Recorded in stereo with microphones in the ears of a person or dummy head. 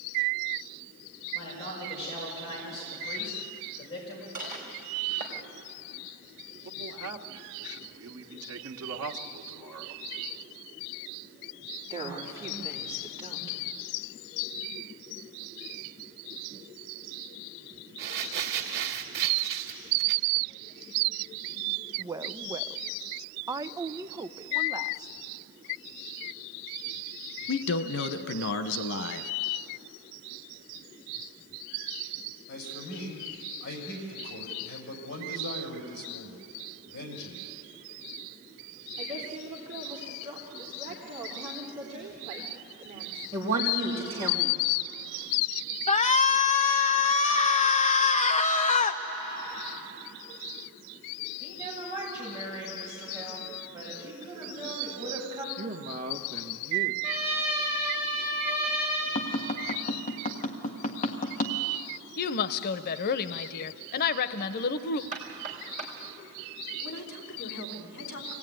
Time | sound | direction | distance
1.3 | a man speaking | 30° left (ahead or behind) | 6 m
4.3 | dishes clattering | 35° right (ahead or behind) | 4 m
6.7 | a man speaking | 80° right | 1.6 m
11.9 | a woman speaking | 25° right (ahead or behind) | 4 m
18.0 | crumpling | 55° right (ahead or behind) | 1.6 m
22.0 | a woman speaking | 10° right (ahead or behind) | 0.6 m
27.5 | a man speaking | 65° left (ahead or behind) | 1.2 m
32.5 | a man speaking | 60° left (ahead or behind) | 5.5 m
39.0 | a woman speaking | 40° right (ahead or behind) | 3 m
43.3 | a woman speaking | 25° right (ahead or behind) | 3 m
45.9 | a shout | 40° left (ahead or behind) | 1.2 m
51.4 | a woman speaking | 10° right (ahead or behind) | 9.5 m
55.6 | a man speaking | 40° right (ahead or behind) | 2 m
57.0 | a trumpet | 5° right (ahead or behind) | 6 m
59.1 | tapping | 45° left (ahead or behind) | 1.4 m
62.2 | a woman speaking | 50° left (ahead or behind) | 0.7 m
65.1 | knocking | 30° right (ahead or behind) | 4.5 m
66.8 | a woman speaking | 60° left (ahead or behind) | 4 m